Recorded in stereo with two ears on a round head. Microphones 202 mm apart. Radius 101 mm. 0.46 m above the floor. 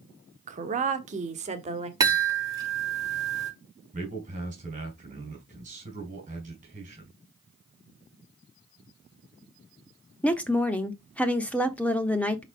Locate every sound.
0.5 s a woman speaking: 30° right (ahead or behind), 0.9 m; by 1.9 s 25° right (ahead or behind), 1.5 m
2.0 s a chime: 15° right (ahead or behind), 4.5 m
3.9 s a man speaking: 35° right (ahead or behind), 3.5 m
10.2 s a woman speaking: 5° left (ahead or behind), 0.8 m